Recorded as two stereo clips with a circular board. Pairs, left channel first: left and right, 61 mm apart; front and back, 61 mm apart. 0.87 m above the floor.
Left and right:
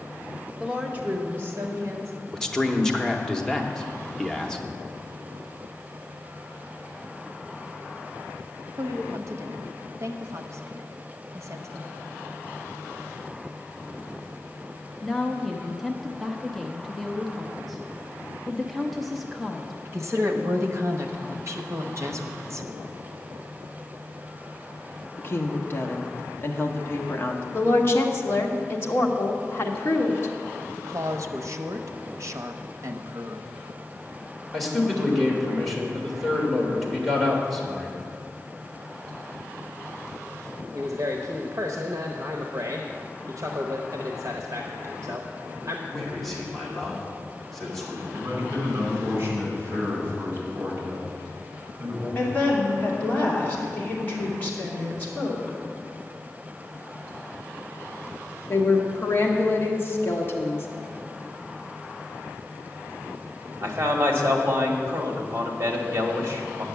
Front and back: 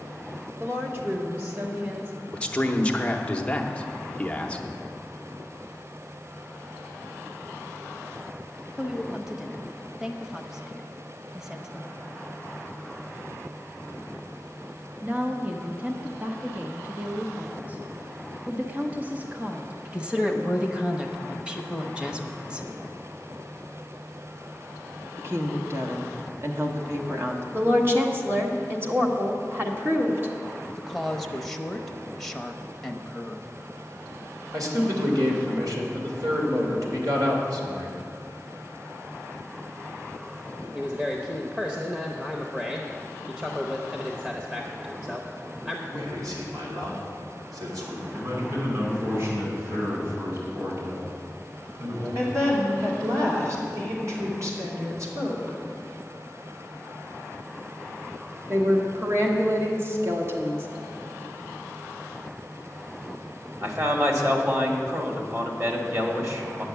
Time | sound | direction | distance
0.6 | a woman speaking | 165° right | 1.0 m
2.3 | a man speaking | 30° left | 0.8 m
8.8 | a woman speaking | 100° right | 0.9 m
15.0 | a woman speaking | 175° left | 0.6 m
19.9 | a woman speaking | 110° right | 0.9 m
25.2 | a woman speaking | 140° left | 1.0 m
27.5 | a woman speaking | 130° left | 1.2 m
30.8 | a woman speaking | 85° right | 0.7 m
34.5 | a man speaking | 175° left | 2.5 m
40.7 | a man speaking | 110° right | 0.8 m
45.9 | a man speaking | 170° left | 2.5 m
48.1 | a man speaking | 145° right | 4.5 m
52.1 | a woman speaking | 150° left | 2.5 m
58.5 | a woman speaking | 135° left | 1.1 m
63.6 | a man speaking | 140° right | 1.7 m